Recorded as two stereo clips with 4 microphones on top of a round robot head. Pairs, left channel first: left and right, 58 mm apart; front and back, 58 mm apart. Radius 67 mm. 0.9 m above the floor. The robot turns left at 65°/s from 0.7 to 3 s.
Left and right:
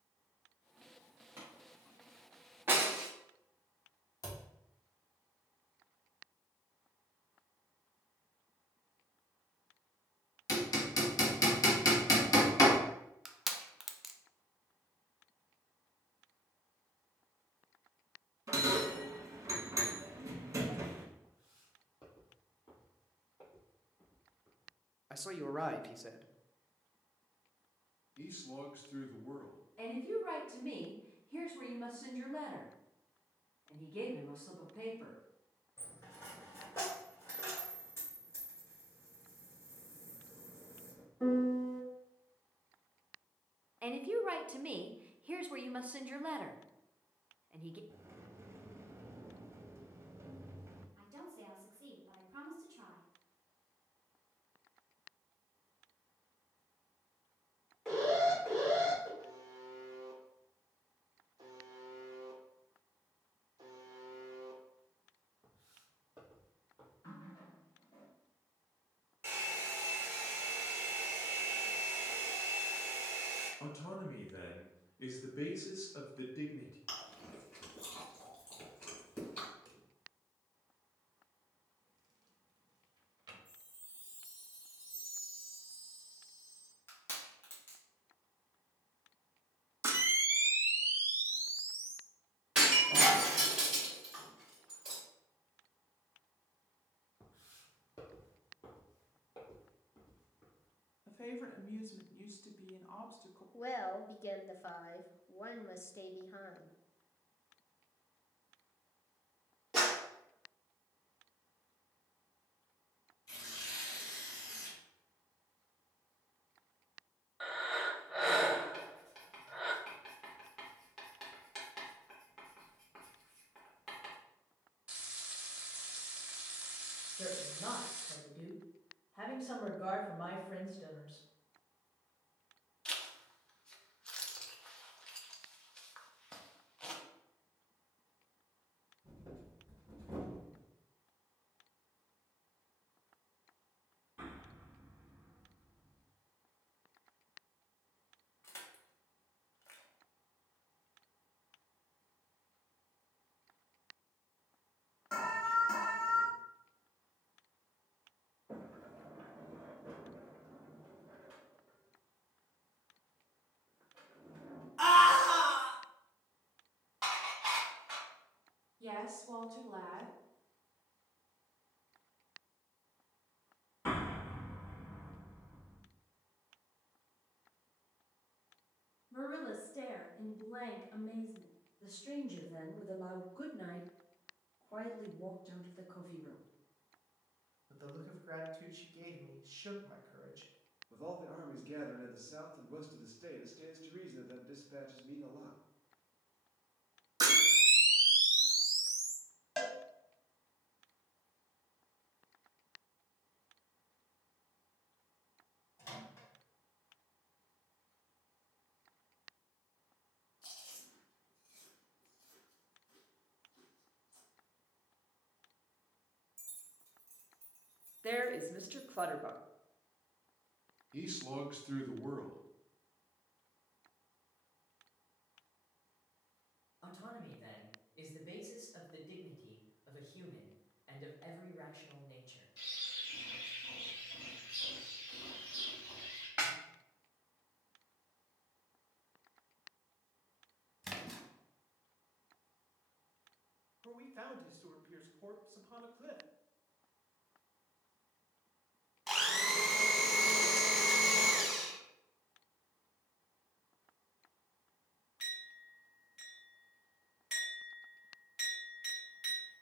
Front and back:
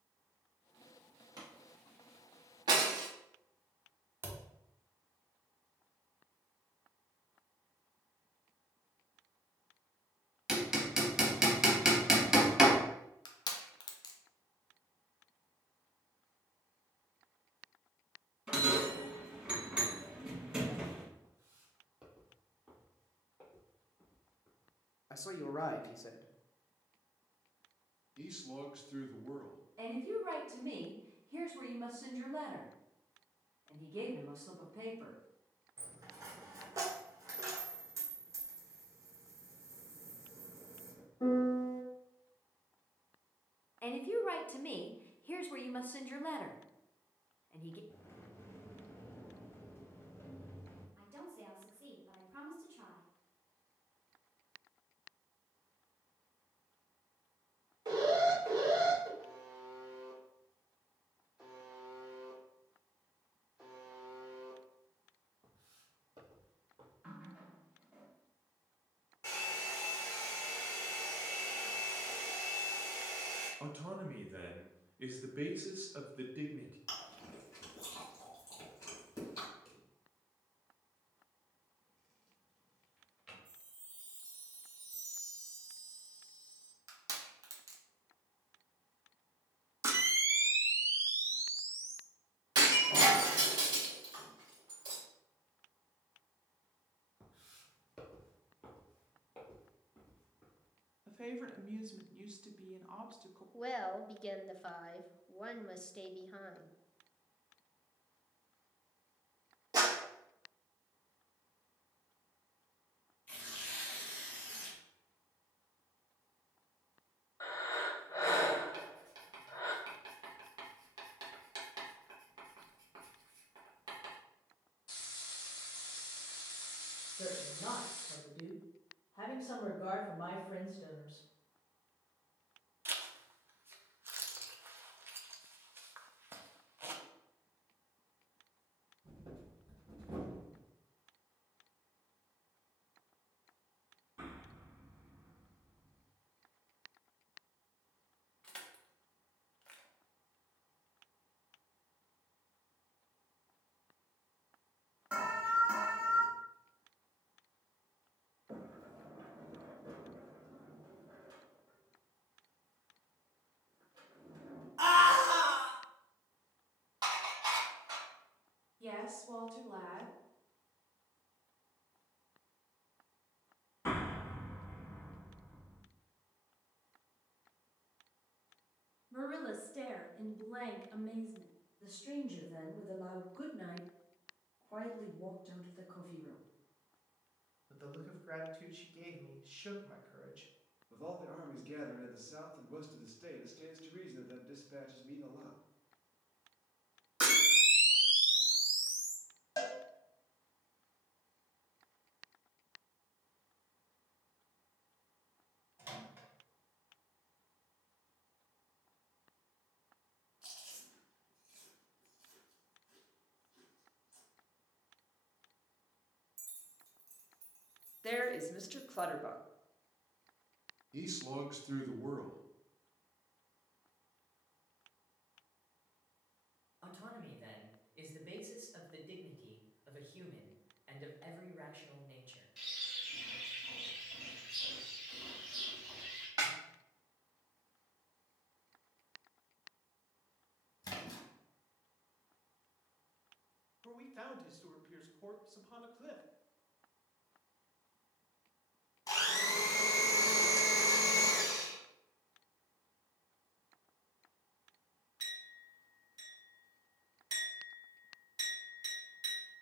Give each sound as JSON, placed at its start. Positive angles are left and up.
{"t": 1.4, "sound": "a pop", "azimuth_deg": -155, "distance_m": 1.1}
{"t": 2.7, "sound": "breaking glass", "azimuth_deg": -155, "distance_m": 0.6}
{"t": 4.2, "sound": "a thud", "azimuth_deg": 130, "distance_m": 0.9}
{"t": 10.5, "sound": "hammering", "azimuth_deg": 100, "distance_m": 1.7}
{"t": 13.2, "sound": "crushing", "azimuth_deg": -5, "distance_m": 0.5}
{"t": 18.5, "sound": "a bell", "azimuth_deg": -105, "distance_m": 1.3}
{"t": 21.2, "sound": "footsteps", "azimuth_deg": 145, "distance_m": 1.3}
{"t": 25.1, "sound": "a man speaking", "azimuth_deg": -5, "distance_m": 0.5}
{"t": 28.2, "sound": "a man speaking", "azimuth_deg": 110, "distance_m": 1.1}
{"t": 29.8, "sound": "a woman speaking", "azimuth_deg": 160, "distance_m": 1.2}
{"t": 35.8, "sound": "a dropped coin", "azimuth_deg": 150, "distance_m": 1.4}
{"t": 41.2, "sound": "a piano", "azimuth_deg": 10, "distance_m": 1.0}
{"t": 43.8, "sound": "a woman speaking", "azimuth_deg": -40, "distance_m": 0.5}
{"t": 47.9, "sound": "a sliding door", "azimuth_deg": -50, "distance_m": 0.6}
{"t": 51.0, "sound": "a woman speaking", "azimuth_deg": -120, "distance_m": 1.3}
{"t": 57.9, "sound": "an alarm", "azimuth_deg": 175, "distance_m": 1.5}
{"t": 59.2, "sound": "a buzzer", "azimuth_deg": -95, "distance_m": 0.5}
{"t": 65.4, "sound": "footsteps", "azimuth_deg": -155, "distance_m": 1.5}
{"t": 67.0, "sound": "a running tap", "azimuth_deg": 105, "distance_m": 1.1}
{"t": 69.2, "sound": "a hair dryer", "azimuth_deg": -60, "distance_m": 0.6}
{"t": 73.6, "sound": "a man speaking", "azimuth_deg": 120, "distance_m": 0.7}
{"t": 76.9, "sound": "chewing", "azimuth_deg": 40, "distance_m": 2.0}
{"t": 79.7, "sound": "a drawer", "azimuth_deg": -90, "distance_m": 0.7}
{"t": 83.5, "sound": "a chime", "azimuth_deg": -160, "distance_m": 1.1}
{"t": 86.9, "sound": "crushing", "azimuth_deg": 145, "distance_m": 0.9}
{"t": 89.8, "sound": "a camera shutter", "azimuth_deg": -140, "distance_m": 0.6}
{"t": 92.5, "sound": "breaking glass", "azimuth_deg": -170, "distance_m": 2.0}
{"t": 97.2, "sound": "footsteps", "azimuth_deg": 125, "distance_m": 0.9}
{"t": 101.1, "sound": "a woman speaking", "azimuth_deg": 115, "distance_m": 0.8}
{"t": 103.5, "sound": "a woman speaking", "azimuth_deg": 75, "distance_m": 0.5}
{"t": 109.7, "sound": "a clap", "azimuth_deg": -175, "distance_m": 1.6}
{"t": 113.3, "sound": "tearing paper", "azimuth_deg": 65, "distance_m": 1.6}
{"t": 117.4, "sound": "breathing", "azimuth_deg": 0, "distance_m": 0.8}
{"t": 118.7, "sound": "writing", "azimuth_deg": 175, "distance_m": 0.9}
{"t": 124.9, "sound": "frying", "azimuth_deg": -20, "distance_m": 0.6}
{"t": 127.2, "sound": "a woman speaking", "azimuth_deg": 25, "distance_m": 1.0}
{"t": 132.8, "sound": "a zipper", "azimuth_deg": 155, "distance_m": 0.6}
{"t": 139.0, "sound": "breathing", "azimuth_deg": -145, "distance_m": 1.4}
{"t": 144.2, "sound": "an explosion", "azimuth_deg": -150, "distance_m": 1.7}
{"t": 148.4, "sound": "crushing", "azimuth_deg": 75, "distance_m": 0.9}
{"t": 155.1, "sound": "an alarm", "azimuth_deg": 145, "distance_m": 1.0}
{"t": 158.5, "sound": "a sliding door", "azimuth_deg": -170, "distance_m": 1.5}
{"t": 164.8, "sound": "a scream", "azimuth_deg": 175, "distance_m": 1.5}
{"t": 167.0, "sound": "dishes clattering", "azimuth_deg": 180, "distance_m": 1.4}
{"t": 168.8, "sound": "a woman speaking", "azimuth_deg": -125, "distance_m": 1.4}
{"t": 173.8, "sound": "an explosion", "azimuth_deg": 45, "distance_m": 1.4}
{"t": 179.1, "sound": "a woman speaking", "azimuth_deg": 90, "distance_m": 1.0}
{"t": 181.8, "sound": "a woman speaking", "azimuth_deg": 70, "distance_m": 1.9}
{"t": 187.7, "sound": "a man speaking", "azimuth_deg": -105, "distance_m": 0.9}
{"t": 190.9, "sound": "a man speaking", "azimuth_deg": -120, "distance_m": 1.4}
{"t": 197.2, "sound": "a camera shutter", "azimuth_deg": -110, "distance_m": 0.9}
{"t": 199.6, "sound": "a cowbell", "azimuth_deg": 5, "distance_m": 0.9}
{"t": 205.8, "sound": "a microwave", "azimuth_deg": 130, "distance_m": 1.0}
{"t": 210.4, "sound": "chewing", "azimuth_deg": 105, "distance_m": 1.2}
{"t": 216.4, "sound": "keys jangling", "azimuth_deg": -145, "distance_m": 0.8}
{"t": 218.0, "sound": "a woman speaking", "azimuth_deg": -75, "distance_m": 0.5}
{"t": 220.9, "sound": "a man speaking", "azimuth_deg": -160, "distance_m": 0.7}
{"t": 226.8, "sound": "a man speaking", "azimuth_deg": 120, "distance_m": 1.2}
{"t": 232.6, "sound": "a bird", "azimuth_deg": 90, "distance_m": 1.4}
{"t": 236.4, "sound": "a snare drum", "azimuth_deg": -160, "distance_m": 0.8}
{"t": 240.8, "sound": "a splash", "azimuth_deg": 5, "distance_m": 0.9}
{"t": 243.8, "sound": "a man speaking", "azimuth_deg": -100, "distance_m": 0.9}
{"t": 249.1, "sound": "a blender", "azimuth_deg": 0, "distance_m": 0.9}
{"t": 255.2, "sound": "a clink", "azimuth_deg": -175, "distance_m": 1.4}